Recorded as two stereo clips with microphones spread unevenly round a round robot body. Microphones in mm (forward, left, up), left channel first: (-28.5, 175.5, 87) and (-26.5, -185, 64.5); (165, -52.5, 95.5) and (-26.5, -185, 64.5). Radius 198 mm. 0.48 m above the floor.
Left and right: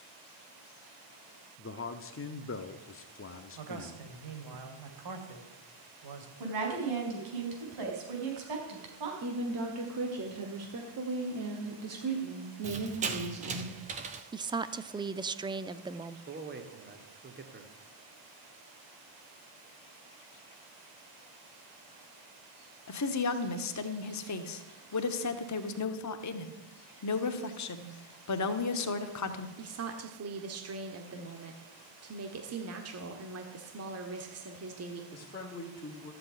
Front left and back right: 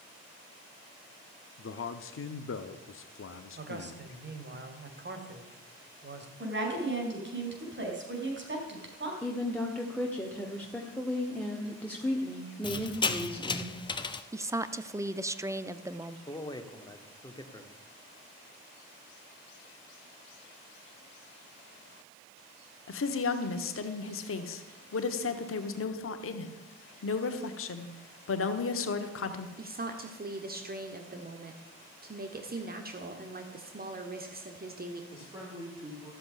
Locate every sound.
1.6 s a man speaking: 45° left, 0.9 m
3.6 s a man speaking: 110° right, 2.5 m
6.4 s a woman speaking: 110° right, 4.5 m
9.2 s a woman speaking: 55° right, 1.9 m
12.6 s a squeak: 20° right, 0.6 m
14.3 s a woman speaking: 130° right, 0.7 m
16.3 s a man speaking: 40° right, 1.8 m
22.9 s a woman speaking: 55° left, 1.3 m
29.6 s a woman speaking: 120° right, 1.7 m
35.1 s a man speaking: 155° left, 2 m